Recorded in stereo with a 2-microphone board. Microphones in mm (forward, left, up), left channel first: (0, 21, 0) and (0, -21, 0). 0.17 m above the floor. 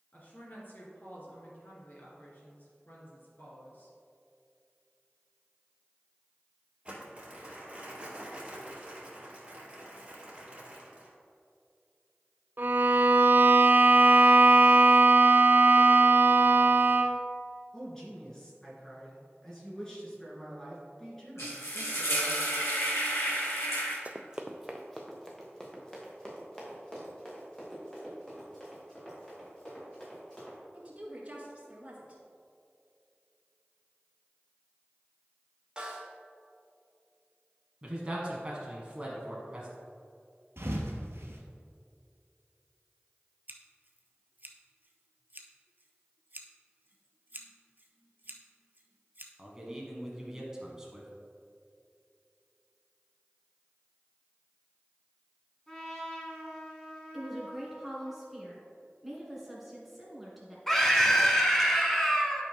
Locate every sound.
0.1 s a woman speaking: 45° left (ahead or behind), 2.5 m
6.8 s crumpling: 25° right (ahead or behind), 2.5 m
12.6 s a violin: 50° right (ahead or behind), 0.5 m
17.7 s a man speaking: 15° left (ahead or behind), 2.5 m
21.4 s frying: 90° left, 2.5 m
24.1 s running footsteps: 35° right (ahead or behind), 0.5 m; by 30.6 s 20° left (ahead or behind), 7 m
30.7 s a woman speaking: 30° right (ahead or behind), 2.5 m
35.8 s a snare drum: 20° right (ahead or behind), 1.3 m
37.8 s a man speaking: 20° right (ahead or behind), 1.2 m
40.6 s a thud: 75° right (ahead or behind), 1.2 m
43.5 s scissors: 45° right (ahead or behind), 0.9 m
49.4 s a man speaking: 15° right (ahead or behind), 1.5 m
55.7 s a trumpet: 10° left (ahead or behind), 1.7 m
57.1 s a woman speaking: centre (ahead or behind), 2 m
60.7 s a scream: 10° left (ahead or behind), 1.2 m